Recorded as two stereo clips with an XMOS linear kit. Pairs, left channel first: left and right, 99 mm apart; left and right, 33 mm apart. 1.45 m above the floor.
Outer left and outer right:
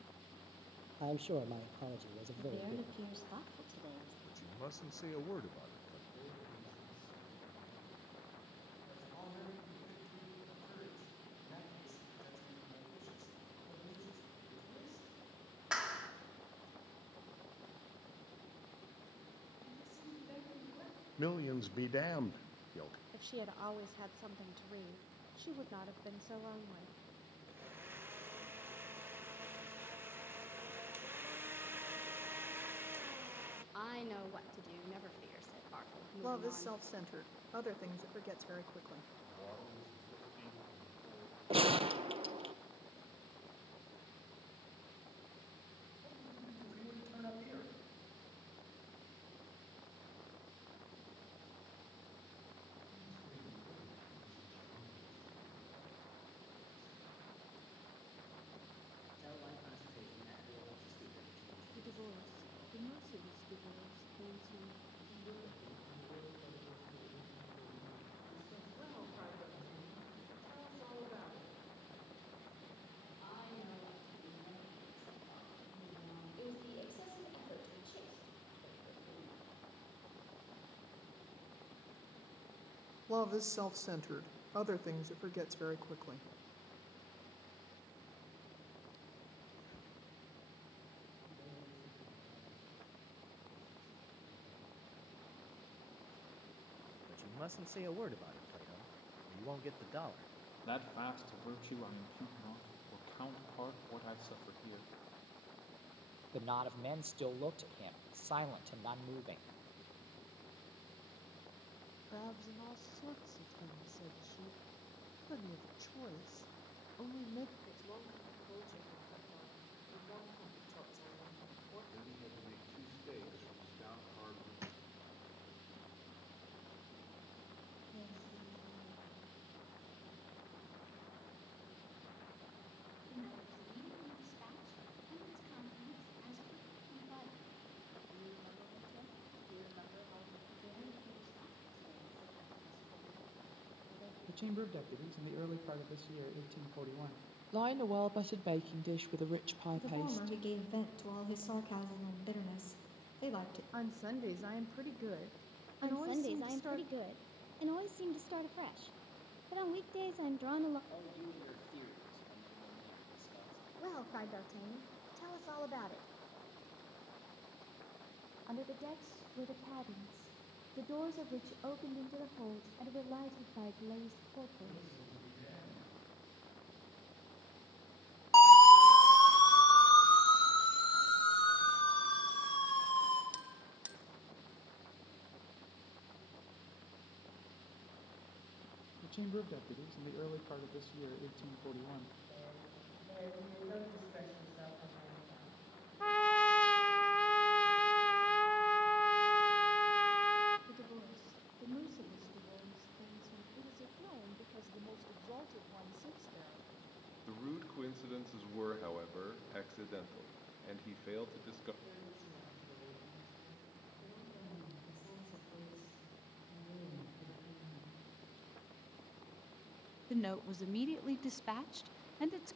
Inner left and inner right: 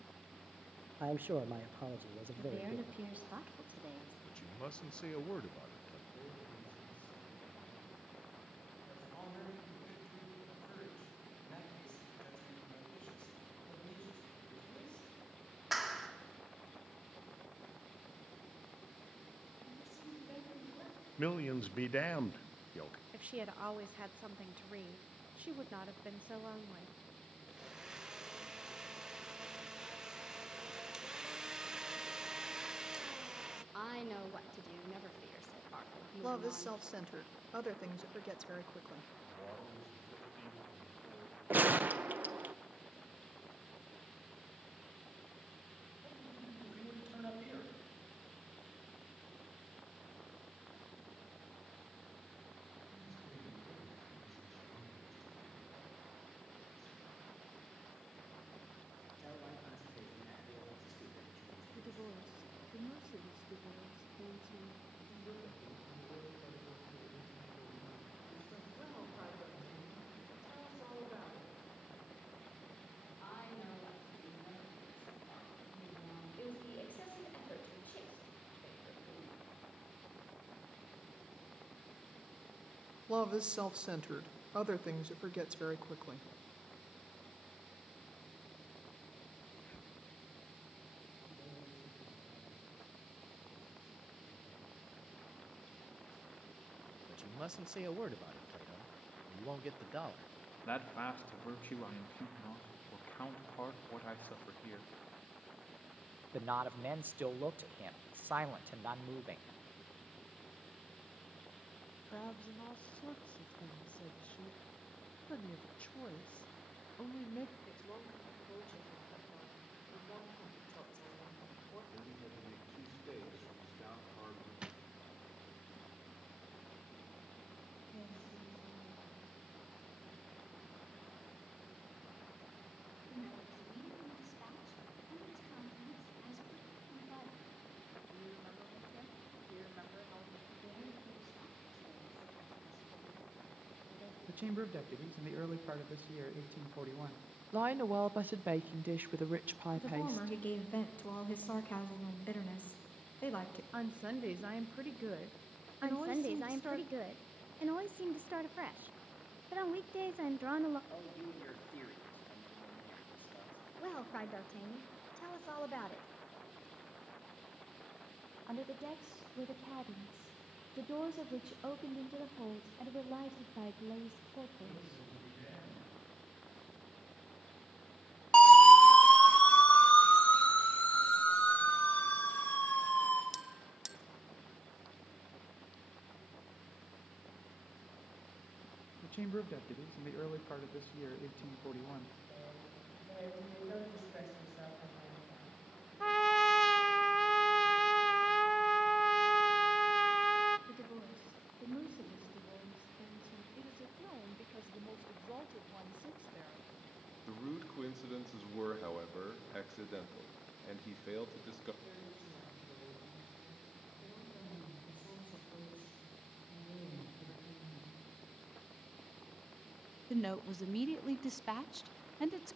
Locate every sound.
1.0 s a man speaking: 85° right, 0.7 m
2.4 s a woman speaking: 55° right (ahead or behind), 2 m
4.2 s a man speaking: 35° left (ahead or behind), 0.7 m
6.1 s a man speaking: 50° left (ahead or behind), 6 m
8.8 s a man speaking: 35° left (ahead or behind), 7 m
15.7 s a clap: 10° right (ahead or behind), 3.5 m
19.6 s a woman speaking: 5° right (ahead or behind), 9.5 m
21.2 s a man speaking: 45° left (ahead or behind), 0.8 m
23.1 s a woman speaking: 45° right (ahead or behind), 0.9 m
27.5 s a blender: 20° right (ahead or behind), 0.6 m
33.7 s a woman speaking: centre (ahead or behind), 2 m
36.2 s a woman speaking: 25° right (ahead or behind), 1.0 m
39.2 s a man speaking: 5° left (ahead or behind), 7 m
41.5 s a gunshot: 70° right (ahead or behind), 0.8 m
46.0 s a man speaking: 30° right (ahead or behind), 7 m
52.9 s a man speaking: 10° left (ahead or behind), 9 m
59.2 s a man speaking: centre (ahead or behind), 5 m
61.8 s a woman speaking: 30° right (ahead or behind), 1.5 m
64.9 s a man speaking: 80° left, 6.5 m
68.8 s a woman speaking: 25° right (ahead or behind), 7 m
73.2 s a woman speaking: 80° left, 10 m
76.4 s a woman speaking: 55° left (ahead or behind), 6.5 m
83.1 s a woman speaking: 30° right (ahead or behind), 1.1 m
89.4 s a crack: 40° left (ahead or behind), 1.4 m
91.2 s a man speaking: 30° right (ahead or behind), 7 m
97.1 s a man speaking: 25° right (ahead or behind), 0.6 m
100.7 s a man speaking: 60° left (ahead or behind), 1.9 m
106.3 s a man speaking: 75° right (ahead or behind), 0.7 m
112.1 s a woman speaking: 40° left (ahead or behind), 0.8 m
117.7 s a woman speaking: 30° left (ahead or behind), 4.5 m
121.9 s a man speaking: centre (ahead or behind), 5 m
124.6 s a drawer: 30° right (ahead or behind), 0.7 m
127.9 s a woman speaking: 35° left (ahead or behind), 3.5 m
133.1 s a woman speaking: 5° right (ahead or behind), 4.5 m
138.1 s a woman speaking: 60° right (ahead or behind), 2.5 m
140.5 s a woman speaking: centre (ahead or behind), 3.5 m
144.3 s a man speaking: 65° right (ahead or behind), 1.5 m
147.5 s a woman speaking: 70° right (ahead or behind), 0.6 m
149.8 s a woman speaking: 65° left (ahead or behind), 2.5 m
153.7 s a woman speaking: 35° right (ahead or behind), 1.1 m
155.8 s a woman speaking: 65° right (ahead or behind), 0.6 m
160.9 s a man speaking: 70° left (ahead or behind), 4 m
163.8 s a woman speaking: 35° left (ahead or behind), 1.7 m
168.5 s a woman speaking: 30° right (ahead or behind), 1.1 m
174.6 s a man speaking: 40° left (ahead or behind), 9.5 m
178.3 s a siren: 35° left (ahead or behind), 4 m; by 183.2 s 75° left (ahead or behind), 4 m
183.3 s a bell: 15° right (ahead or behind), 0.8 m
189.0 s a man speaking: 60° left (ahead or behind), 1.4 m
192.3 s a woman speaking: 15° right (ahead or behind), 8.5 m
196.0 s a trumpet: 10° left (ahead or behind), 0.6 m
200.7 s a woman speaking: 45° right (ahead or behind), 3 m
203.5 s a woman speaking: 40° right (ahead or behind), 1.1 m
207.3 s a man speaking: 10° right (ahead or behind), 1.9 m
211.8 s a woman speaking: 35° right (ahead or behind), 6 m
214.0 s a woman speaking: 55° left (ahead or behind), 5.5 m
220.1 s a woman speaking: 5° left (ahead or behind), 0.5 m